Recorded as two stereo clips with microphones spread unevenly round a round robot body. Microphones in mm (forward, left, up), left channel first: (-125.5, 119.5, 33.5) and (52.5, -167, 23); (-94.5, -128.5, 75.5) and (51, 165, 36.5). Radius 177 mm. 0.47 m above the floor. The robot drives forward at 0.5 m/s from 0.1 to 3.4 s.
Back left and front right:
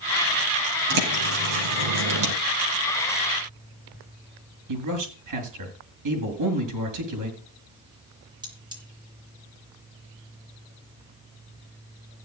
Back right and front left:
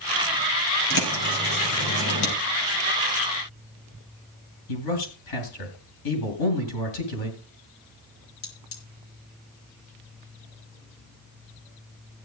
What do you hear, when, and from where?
0.9 s a bird: 85° right, 6 m; by 2.3 s 90° right, 6 m
4.7 s a man speaking: 90° right, 7 m
8.4 s cutlery clinking: 135° right, 6 m